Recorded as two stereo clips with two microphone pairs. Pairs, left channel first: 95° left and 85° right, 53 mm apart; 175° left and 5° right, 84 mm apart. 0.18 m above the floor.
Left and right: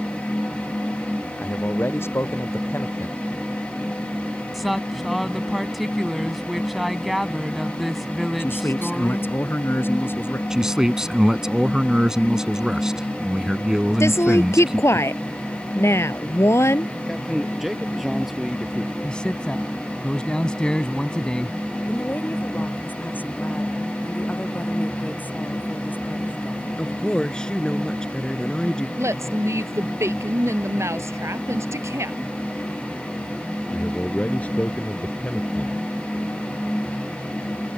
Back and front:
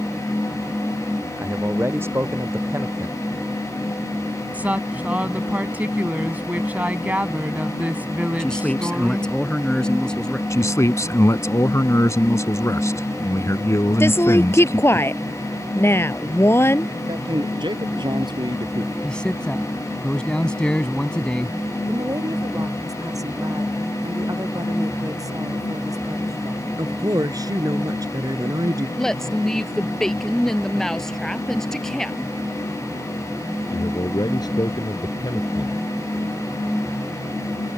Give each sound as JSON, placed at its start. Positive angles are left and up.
{"t": 1.4, "sound": "a man speaking", "azimuth_deg": 50}
{"t": 4.5, "sound": "a woman speaking", "azimuth_deg": 0}
{"t": 8.4, "sound": "a man speaking", "azimuth_deg": 95}
{"t": 10.5, "sound": "a man speaking", "azimuth_deg": -160}
{"t": 14.0, "sound": "a woman speaking", "azimuth_deg": 115}
{"t": 17.1, "sound": "a man speaking", "azimuth_deg": 0}
{"t": 19.0, "sound": "a man speaking", "azimuth_deg": 120}
{"t": 21.9, "sound": "a woman speaking", "azimuth_deg": 35}
{"t": 26.8, "sound": "a woman speaking", "azimuth_deg": 20}
{"t": 29.0, "sound": "a woman speaking", "azimuth_deg": -105}
{"t": 33.7, "sound": "a man speaking", "azimuth_deg": 150}